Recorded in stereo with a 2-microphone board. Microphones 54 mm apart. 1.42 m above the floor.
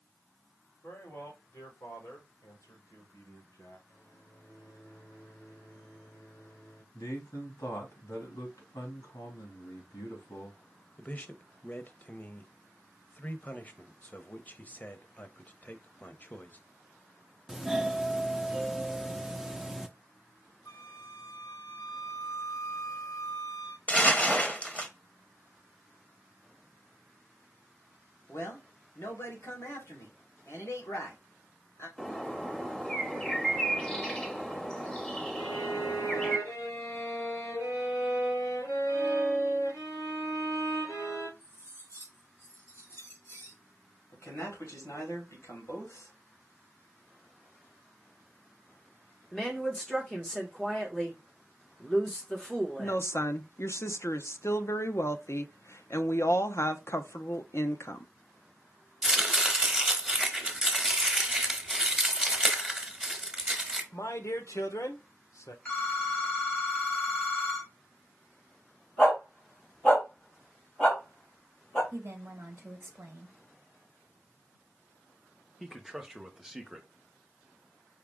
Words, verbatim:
Very well, dear father, answered the obedient Jack. Nathan thought that it looked uncommonly beautiful. The bishop read to me three punishments, of which he said I could take my choice. Well, nobody come after me, and it ain't right. I Can that which is neither become both? The man who had struck him said quietly, "Loose the fool." No, son, your sister is still very wealthy, and we all have comfortable income. My dear children, said he then went on to explain. He could trust her with the secret.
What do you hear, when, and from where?
0.8 s a man speaking: 50° left (ahead or behind), 3.5 m; by 3.8 s 80° left, 1.6 m
3.9 s a microwave: 65° left (ahead or behind), 2.5 m
6.9 s a man speaking: 75° left (ahead or behind), 2.5 m
11.0 s a man speaking: 35° left (ahead or behind), 0.7 m
17.5 s a doorbell: 10° right (ahead or behind), 0.6 m
20.6 s a flute: 75° left (ahead or behind), 0.8 m
23.9 s crumpling: 25° left (ahead or behind), 0.7 m
28.3 s a man speaking: 50° left (ahead or behind), 2.5 m
32.0 s a bird: 15° left (ahead or behind), 1.1 m
35.4 s a violin: 70° left (ahead or behind), 3.5 m
41.4 s cutlery clinking: 45° left (ahead or behind), 3.5 m
44.1 s a man speaking: 60° left (ahead or behind), 3.5 m
49.3 s a woman speaking: 10° left (ahead or behind), 2.0 m
52.8 s a woman speaking: 55° left (ahead or behind), 0.6 m
59.0 s chopping: 10° right (ahead or behind), 1.1 m
63.9 s a man speaking: 70° left (ahead or behind), 0.9 m
65.7 s a phone ringing: 15° left (ahead or behind), 2.0 m
69.0 s a dog barking: 20° left (ahead or behind), 2.5 m
71.9 s a woman speaking: 50° right (ahead or behind), 1.6 m
75.6 s a man speaking: 15° right (ahead or behind), 1.0 m